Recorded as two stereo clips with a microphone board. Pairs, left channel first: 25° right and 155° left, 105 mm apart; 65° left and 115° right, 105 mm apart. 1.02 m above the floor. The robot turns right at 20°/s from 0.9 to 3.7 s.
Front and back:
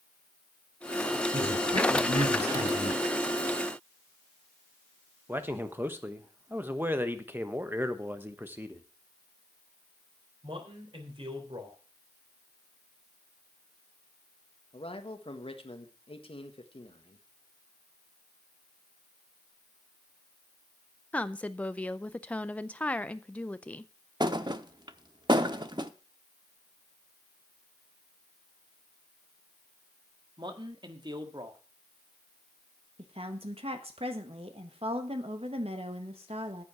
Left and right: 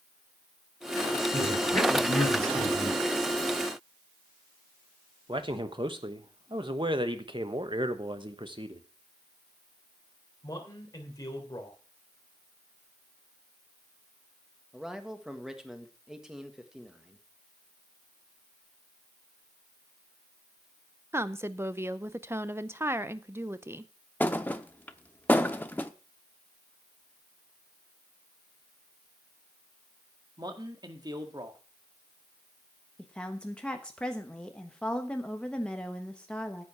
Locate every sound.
1.3 s a man speaking: 130° left, 6.5 m; by 3.0 s 165° left, 6.5 m
5.3 s a man speaking: 135° right, 1.1 m
10.4 s a man speaking: 125° left, 3 m
14.7 s a man speaking: 25° right, 1.5 m
21.1 s a woman speaking: 85° right, 0.6 m
24.2 s a thud: 135° left, 0.7 m
30.4 s a man speaking: 160° right, 1.7 m
33.0 s a woman speaking: 150° left, 1.1 m